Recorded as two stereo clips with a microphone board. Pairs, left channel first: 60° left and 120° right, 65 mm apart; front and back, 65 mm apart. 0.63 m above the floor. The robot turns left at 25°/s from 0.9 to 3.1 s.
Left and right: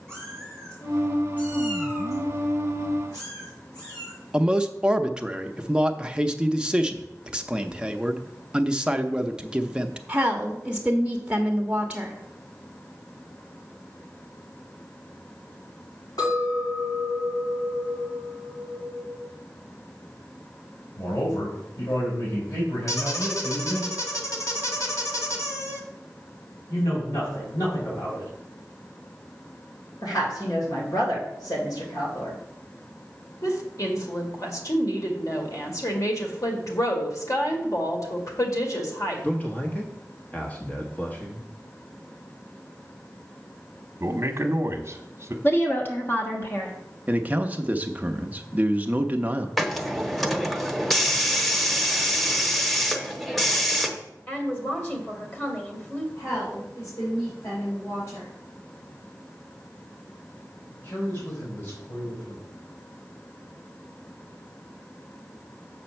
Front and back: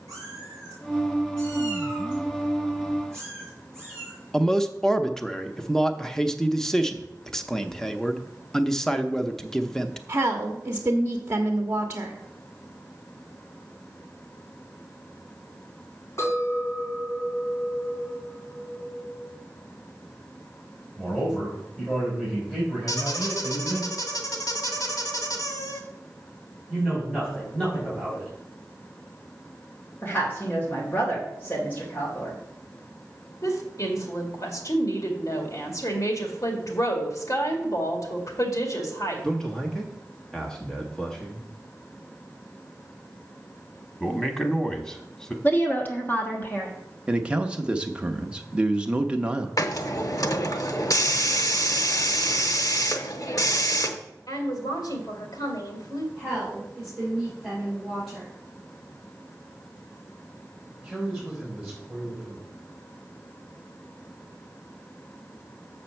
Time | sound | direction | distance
0.1 | a cat meowing | 140° left | 5 m
4.3 | a man speaking | 70° right | 0.6 m
10.1 | a woman speaking | 170° left | 1.1 m
16.2 | a clink | 45° left | 3.5 m
21.0 | a man speaking | 90° left | 4.5 m
22.9 | a squeak | 25° left | 1.8 m
26.7 | a man speaking | 80° left | 4 m
30.0 | a woman speaking | 55° left | 3 m
33.4 | a woman speaking | 30° left | 1.9 m
39.2 | a man speaking | 65° left | 1.2 m
44.0 | a man speaking | 80° right | 0.8 m
45.4 | a woman speaking | 35° left | 1.3 m
47.1 | a man speaking | 130° right | 0.6 m
49.6 | a hiss | 30° right | 0.7 m
54.3 | a woman speaking | straight ahead | 2.0 m
56.2 | a woman speaking | 85° left | 4 m
60.7 | a man speaking | 95° left | 3.5 m